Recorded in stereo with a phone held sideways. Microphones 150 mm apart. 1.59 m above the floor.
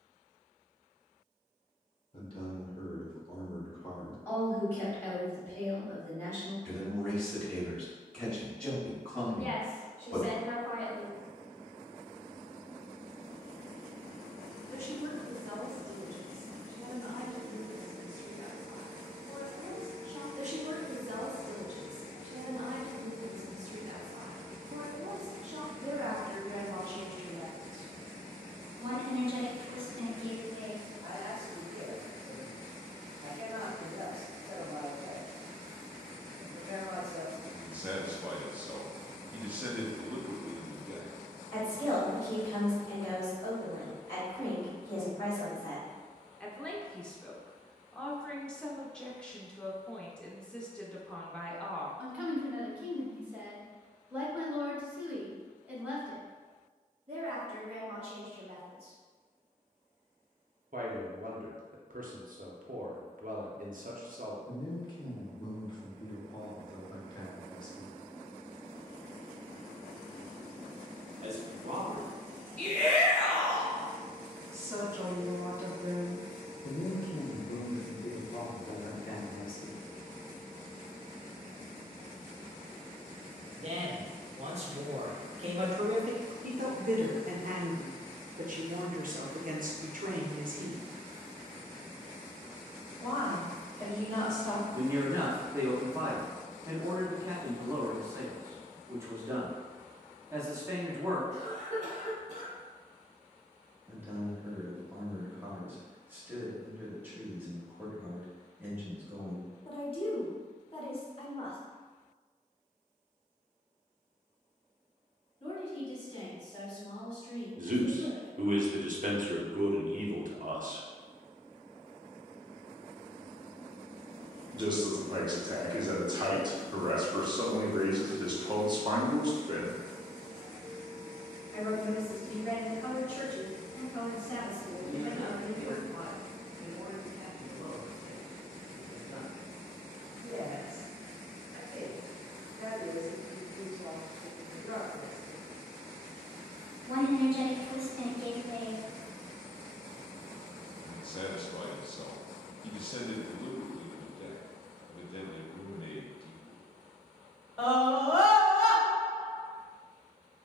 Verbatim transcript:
A dull herd of armored cars. All who kept out of the pale of the national. To them race the taters, catching, jumping, climbing. Yes, she but said more quietly. But she worked with zealous diligence. She had an eye to move this in the street outside. But she worked with zealous diligence. She had an eye to move this in the street outside. For it was shot thereafter, Grandma changed her left. One energetic twist and it gave it way. I absolutely did. I cannot possess settle my way. Prepare myself. He satisfied himself. He descended deliberately into the deck. At Skill, he comes and goes openly. At Crink, he has a price on set. At length he spoke, offering some objection to a point insisted upon by all. On coming to another kingdom, he said, like my lord Sui, and left it. Thereafter, Grandma changed her methods. Why do you wonder that persons so poor dwell in such solitude? A new king moved from Peter Paul to the town of Sea. As Robert. Yeah! Such a lot of them. The new king moved from Peter Paul to the town of Sea. Then, once more, came a terrific. He felt bitter and angry, but she warned herself against betraying his heat. Why? Can he not stop? When near enough, they opened fire and ordered the captain to lower his sails, which was done. As the Spaniards worked, a dull herd of armored cars stood under the trees in the courtyard, engines going. But I do. That is, I must. Nor did he disdain so small a stream. Zeus, who is the dispenser of good and evil to us. Just as the pike's attack is at its height, the Vesper suddenly raises his tall spine most bed. I wrote notices to be read in the colored churches and colored Sabbath schools. Even though they were quiet, in order to capture the lower state. Yes, I think that is includes the darkness. One energetic twist and it gave way. Satisfied himself, he descended deliberately to the deck, evidently ruminated deeply. Oh!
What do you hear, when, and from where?
2.1 s a man speaking: 35° left (ahead or behind), 1.1 m
4.2 s a woman speaking: 15° left (ahead or behind), 1.4 m
6.7 s a man speaking: 5° left (ahead or behind), 1.5 m
9.4 s a woman speaking: 20° left (ahead or behind), 1.8 m
14.7 s a woman speaking: 20° left (ahead or behind), 1.4 m
20.4 s a woman speaking: 50° right (ahead or behind), 0.7 m
25.8 s a woman speaking: 25° right (ahead or behind), 1.5 m
28.8 s a woman speaking: 40° right (ahead or behind), 0.7 m
31.0 s a man speaking: 40° right (ahead or behind), 1.0 m
37.5 s a man speaking: 10° right (ahead or behind), 0.6 m
41.5 s a woman speaking: 20° left (ahead or behind), 1.8 m
46.4 s a woman speaking: 5° left (ahead or behind), 0.6 m
52.0 s a woman speaking: 10° right (ahead or behind), 0.9 m
57.1 s a woman speaking: 45° right (ahead or behind), 0.6 m
60.7 s a man speaking: 65° right (ahead or behind), 0.6 m
64.5 s a man speaking: 30° left (ahead or behind), 0.7 m
71.2 s a man speaking: 50° right (ahead or behind), 0.6 m
72.6 s a shout: 10° left (ahead or behind), 1.5 m
74.5 s a woman speaking: 15° right (ahead or behind), 0.7 m
76.6 s a man speaking: 80° left, 0.6 m
83.6 s a man speaking: 45° right (ahead or behind), 0.7 m
86.4 s a woman speaking: 65° right (ahead or behind), 0.6 m
93.0 s a woman speaking: 25° left (ahead or behind), 1.5 m
94.7 s a man speaking: 20° right (ahead or behind), 0.8 m
101.3 s a cough: 50° right (ahead or behind), 1.1 m
103.9 s a man speaking: 15° right (ahead or behind), 1.0 m
109.7 s a woman speaking: 40° left (ahead or behind), 0.8 m
115.4 s a woman speaking: 35° left (ahead or behind), 1.7 m
117.6 s a man speaking: 60° right (ahead or behind), 0.6 m
124.5 s a man speaking: 30° right (ahead or behind), 0.7 m
131.5 s a woman speaking: 10° left (ahead or behind), 1.4 m
134.8 s a man speaking: 40° right (ahead or behind), 1.1 m
140.1 s a woman speaking: 5° left (ahead or behind), 1.6 m
146.9 s a woman speaking: 80° left, 0.9 m
150.8 s a man speaking: 35° left (ahead or behind), 0.5 m
157.6 s a scream: 5° right (ahead or behind), 1.9 m